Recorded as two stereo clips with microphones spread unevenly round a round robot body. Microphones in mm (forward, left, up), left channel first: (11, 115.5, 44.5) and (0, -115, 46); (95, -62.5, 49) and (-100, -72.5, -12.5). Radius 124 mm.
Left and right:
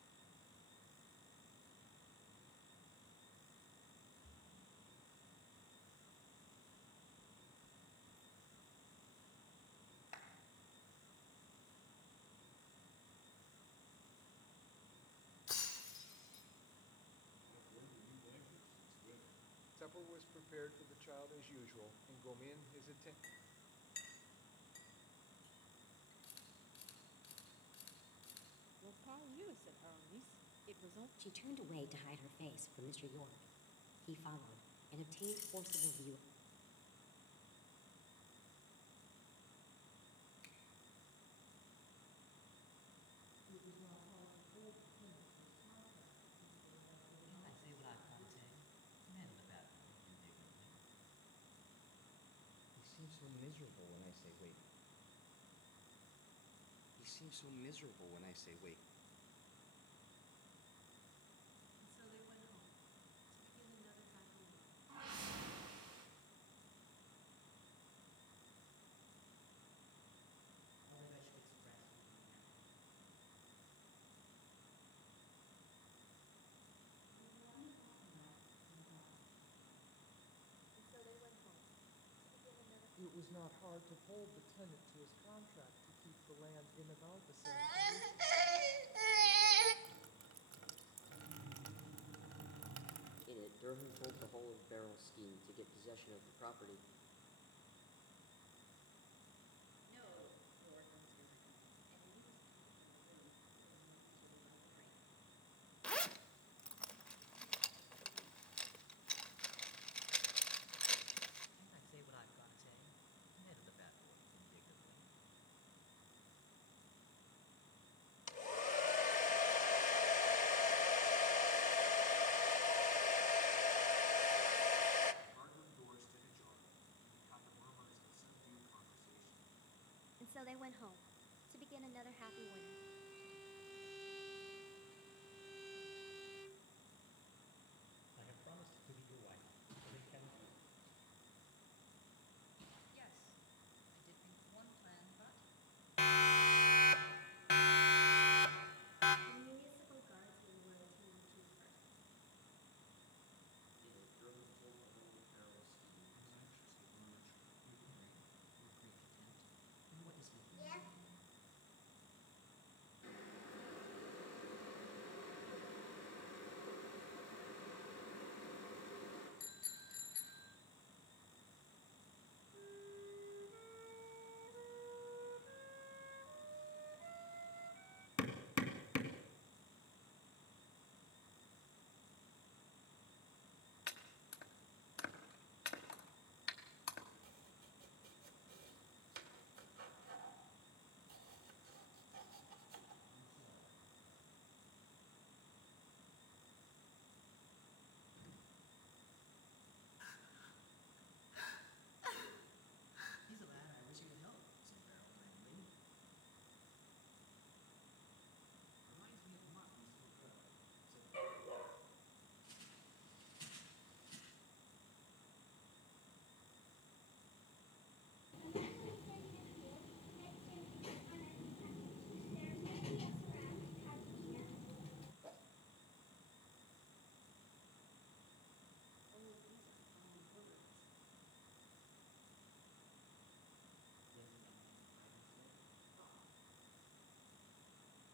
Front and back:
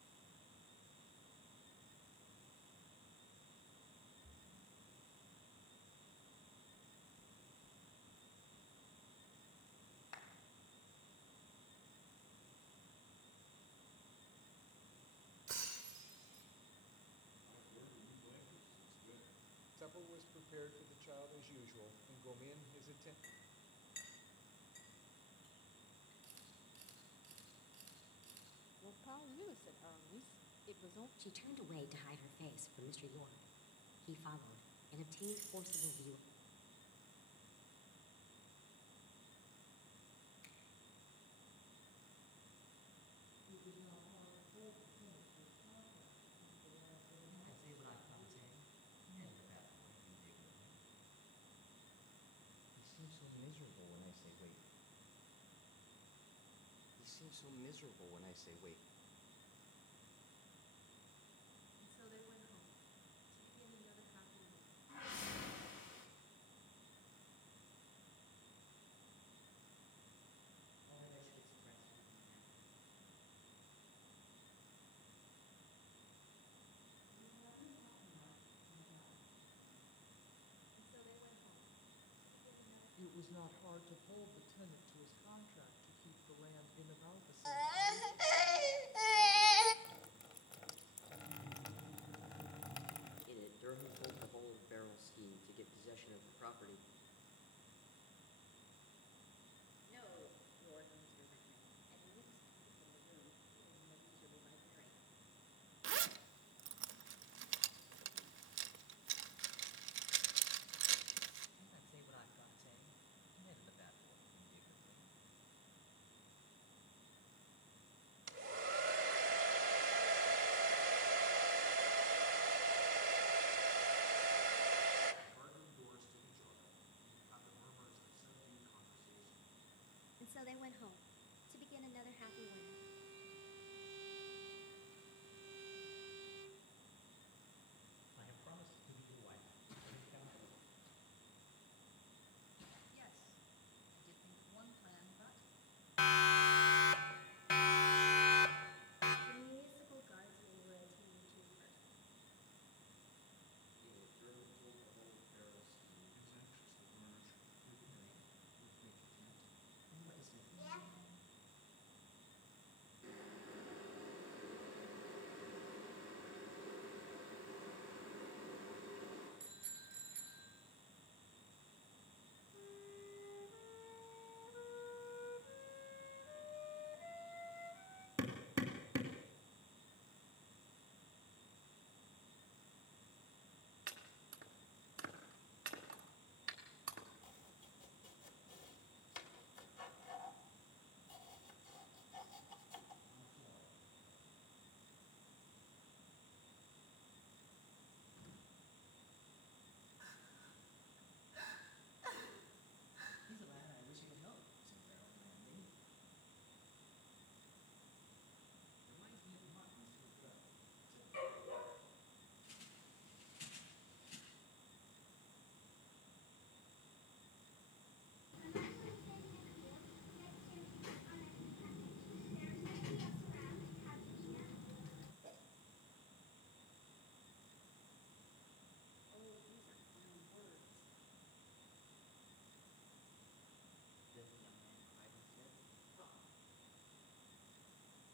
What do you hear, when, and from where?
4.2 s a splash: 140° left, 2.5 m
6.7 s footsteps: 25° left, 1.5 m; by 8.7 s 45° right, 3 m
10.1 s a clap: 30° left, 3 m
15.5 s breaking glass: 125° left, 3.5 m
17.4 s a man speaking: 35° left, 8 m
19.8 s a man speaking: 165° left, 1.4 m
23.2 s a clink: 60° left, 4.5 m
26.2 s a camera shutter: 125° left, 5 m
28.8 s a woman speaking: 75° right, 0.8 m
31.2 s a woman speaking: 45° left, 1.5 m
35.2 s keys jangling: 115° left, 4 m
40.4 s a finger snap: 45° left, 3 m
43.5 s a woman speaking: 80° left, 6 m
47.3 s a man speaking: 130° left, 4.5 m
52.8 s a man speaking: 45° left, 1.4 m
57.0 s a man speaking: 90° left, 1.1 m
61.8 s a woman speaking: straight ahead, 6 m
64.9 s a whoosh: 20° right, 5 m
70.8 s a man speaking: 55° left, 6.5 m
77.1 s a woman speaking: 55° left, 8.5 m
80.8 s a woman speaking: 15° left, 2.0 m
83.0 s a woman speaking: 10° left, 1.7 m
87.5 s a baby crying: 105° right, 1.1 m
89.8 s dripping: 75° right, 1.9 m
93.3 s a man speaking: 25° left, 1.1 m
99.8 s a woman speaking: 30° right, 7.5 m
105.8 s a zipper: 175° left, 0.5 m
111.6 s a man speaking: 60° left, 1.7 m
118.3 s a hair dryer: 145° left, 1.1 m
125.2 s a man speaking: 120° left, 3.5 m
130.2 s a woman speaking: 15° right, 0.8 m
132.2 s a violin: 175° left, 0.6 m
138.2 s a man speaking: 40° left, 2.5 m
139.7 s a splash: 5° left, 8.5 m
142.9 s a woman speaking: 45° left, 2.5 m
146.0 s a siren: 30° left, 2 m; by 149.2 s 90° left, 2 m
149.3 s a woman speaking: 10° right, 6 m
153.8 s a man speaking: 60° left, 7 m
156.1 s a man speaking: 25° left, 3.5 m
157.8 s a man speaking: 65° left, 5 m
160.5 s a child speaking: 40° left, 1.0 m
163.0 s boiling: 100° left, 5.5 m
169.4 s a bicycle bell: 135° left, 4.5 m
172.5 s a flute: 45° right, 1.9 m
178.2 s hammering: 105° left, 2.5 m
183.9 s chopping: 135° left, 1.4 m
187.2 s chopping: 50° right, 2.5 m
193.1 s a man speaking: 130° left, 5 m
198.2 s an explosion: 40° left, 2 m
200.0 s crying: 110° left, 2.0 m
203.3 s a man speaking: 75° left, 4 m
208.8 s a man speaking: 70° left, 5 m
211.1 s a dog barking: 20° left, 4 m
212.4 s a bird: 15° left, 10 m
218.3 s a child speaking: 30° left, 0.7 m
225.2 s a whoosh: 175° right, 1.2 m
229.1 s a woman speaking: 25° right, 7.5 m
234.1 s a man speaking: 30° right, 6.5 m